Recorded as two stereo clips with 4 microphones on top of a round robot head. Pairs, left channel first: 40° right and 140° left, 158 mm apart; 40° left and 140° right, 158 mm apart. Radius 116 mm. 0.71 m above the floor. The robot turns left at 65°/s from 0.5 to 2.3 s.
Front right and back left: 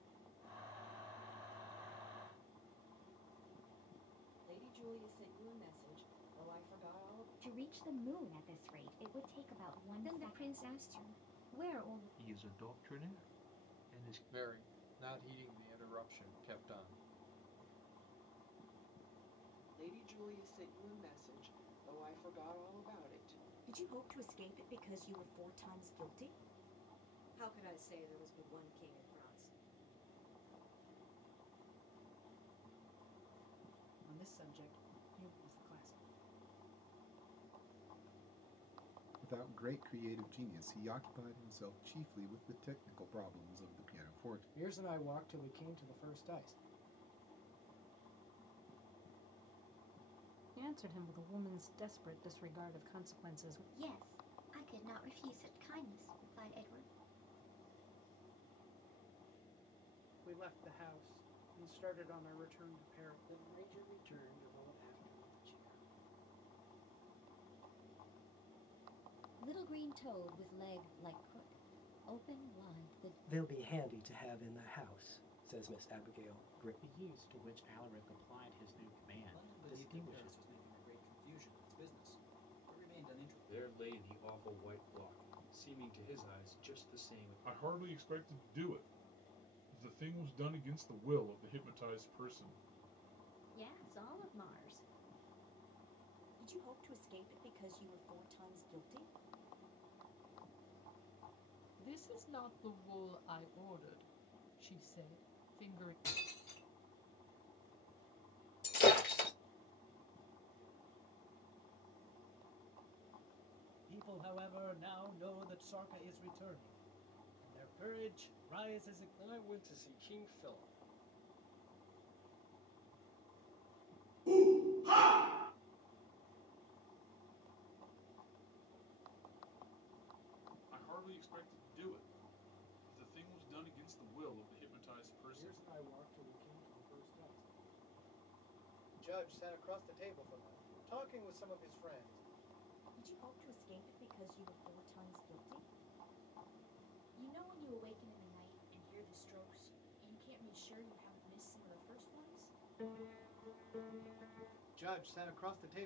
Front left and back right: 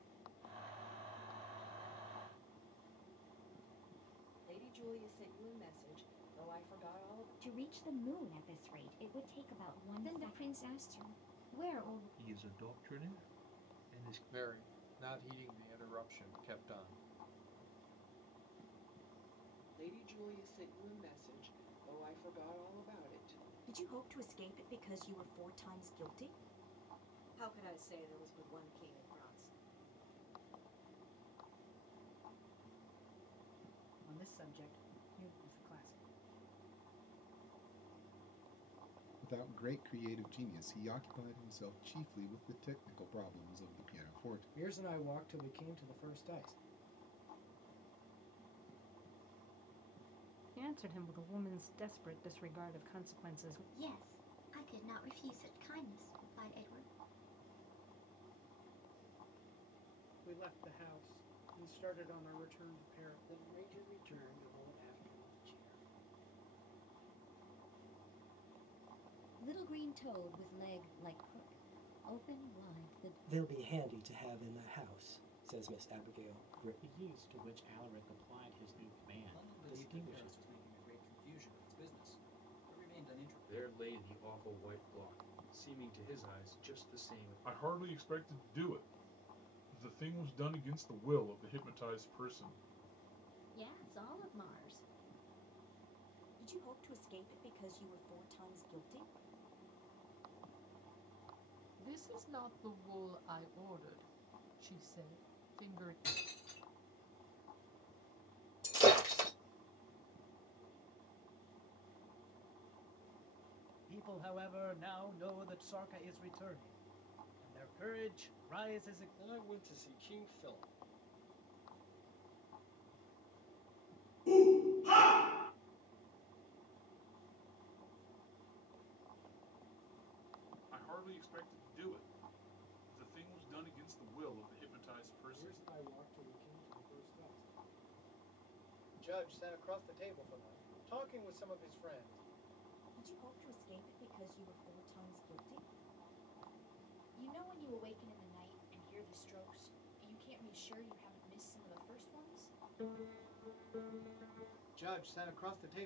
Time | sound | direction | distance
4.5 | a woman speaking | 85° left | 1.5 m
7.4 | a woman speaking | 65° left | 0.8 m
10.0 | a woman speaking | 65° left | 1.1 m
12.2 | a man speaking | 135° right | 0.8 m
14.3 | a man speaking | 175° left | 0.8 m
19.8 | a woman speaking | 50° left | 1.9 m
23.7 | a woman speaking | 105° left | 1.5 m
27.4 | a woman speaking | 15° right | 2 m
34.1 | a man speaking | 115° left | 1.2 m
39.2 | a man speaking | 65° left | 0.7 m
44.5 | a man speaking | 25° left | 1.1 m
50.6 | a woman speaking | 155° left | 0.7 m
53.7 | a woman speaking | 55° left | 1.5 m
60.2 | a man speaking | 55° left | 1.5 m
63.3 | a man speaking | 20° left | 2.5 m
69.4 | a woman speaking | 15° left | 0.9 m
73.3 | a man speaking | 120° right | 0.8 m
76.8 | a man speaking | 115° right | 0.9 m
79.3 | a man speaking | 25° left | 1.9 m
83.5 | a man speaking | straight ahead | 1.3 m
87.5 | a man speaking | 120° left | 0.8 m
93.5 | a woman speaking | 10° left | 0.8 m
96.4 | a woman speaking | 85° left | 1.2 m
101.8 | a woman speaking | 80° right | 0.7 m
106.0 | breaking glass | 30° left | 1.8 m
108.6 | breaking glass | 20° right | 2.5 m
113.9 | a man speaking | 140° left | 0.9 m
119.2 | a man speaking | 5° left | 1.2 m
124.3 | a shout | 80° left | 1.2 m
130.7 | a man speaking | 25° right | 1.4 m
135.3 | a man speaking | 65° left | 1.5 m
139.0 | a man speaking | 20° left | 2.5 m
143.0 | a woman speaking | 5° right | 1.1 m
147.2 | a woman speaking | 85° left | 1.6 m
152.8 | a piano | 40° left | 2 m
154.8 | a man speaking | 65° left | 1.4 m